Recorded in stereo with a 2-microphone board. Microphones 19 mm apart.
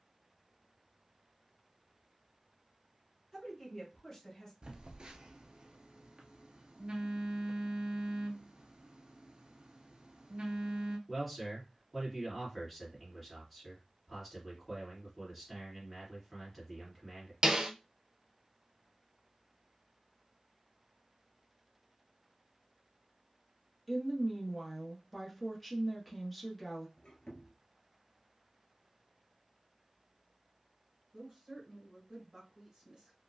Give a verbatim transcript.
Somebody gave me a push that has... Well, sir, what have you to offer? Said the English officer, positively quailing before the stern and manly front of the young commander. In the meanwhile, by fortune there came Sir Galahad. Those certainly were good buckwheat, Smith.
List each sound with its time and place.
3.3 s a woman speaking: 10° right (ahead or behind), 1.5 m; by 4.5 s 20° left (ahead or behind), 1.5 m
4.6 s a phone buzzing: 55° right (ahead or behind), 0.6 m
11.1 s a man speaking: 10° right (ahead or behind), 1.9 m
17.4 s a snare drum: 45° right (ahead or behind), 0.6 m
23.9 s a woman speaking: centre (ahead or behind), 1.1 m
27.0 s a squeak: 50° left (ahead or behind), 0.6 m
31.1 s a woman speaking: 35° right (ahead or behind), 1.7 m